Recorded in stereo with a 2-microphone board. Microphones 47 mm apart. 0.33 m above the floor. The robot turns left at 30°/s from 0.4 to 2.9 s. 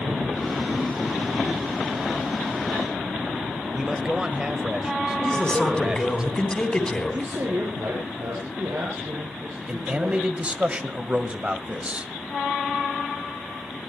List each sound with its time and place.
3.7 s a man speaking: 20° right (ahead or behind), 1.2 m
5.2 s a man speaking: 20° left (ahead or behind), 3.5 m
7.0 s a man speaking: 80° right, 6.5 m
9.7 s a man speaking: 30° right (ahead or behind), 1.6 m